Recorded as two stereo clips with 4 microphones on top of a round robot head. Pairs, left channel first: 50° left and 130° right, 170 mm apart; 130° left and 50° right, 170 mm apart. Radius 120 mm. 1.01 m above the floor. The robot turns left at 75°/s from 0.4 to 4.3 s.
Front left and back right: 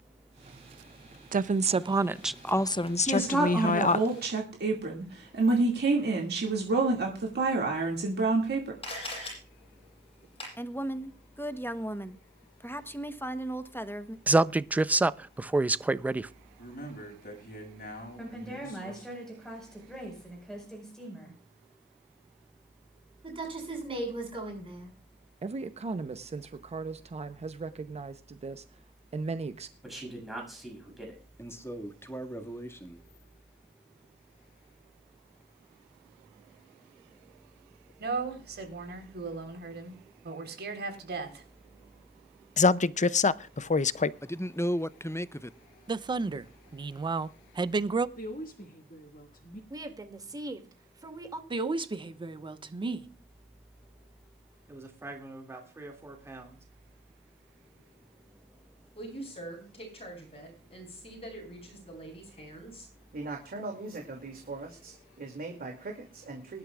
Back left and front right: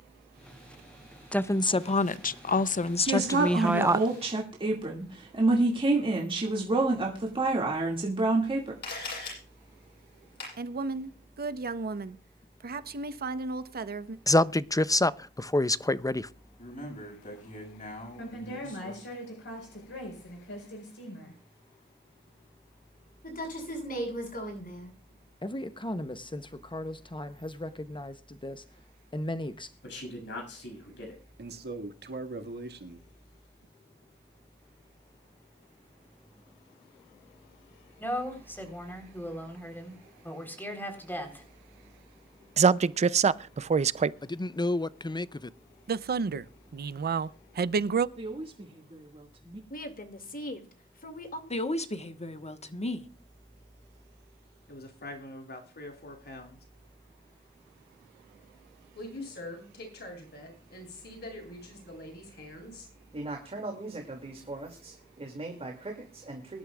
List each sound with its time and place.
1.3 s a woman speaking: 145° right, 0.7 m; by 4.1 s 5° left, 0.7 m
3.1 s a woman speaking: 15° right, 2.5 m; by 8.7 s 110° right, 2.5 m
8.8 s a camera shutter: 105° left, 9.5 m
10.6 s a woman speaking: 30° right, 1.1 m
14.3 s a man speaking: 160° left, 0.6 m
16.6 s a man speaking: 85° left, 6.5 m
18.2 s a woman speaking: 135° left, 5 m
23.2 s a woman speaking: 170° left, 9 m
25.4 s a woman speaking: 175° right, 0.9 m
29.8 s a man speaking: 140° left, 7 m
31.4 s a man speaking: 25° right, 2 m
38.0 s a woman speaking: 150° right, 4 m
42.6 s a man speaking: straight ahead, 0.5 m
44.2 s a man speaking: 105° left, 0.5 m
45.9 s a man speaking: 70° right, 0.6 m
48.2 s a woman speaking: 10° left, 2 m
49.7 s a woman speaking: 160° left, 2.5 m
51.5 s a woman speaking: 175° left, 1.3 m
54.7 s a man speaking: 155° left, 2.5 m
59.0 s a woman speaking: 105° left, 8.5 m
63.1 s a man speaking: 100° right, 2.5 m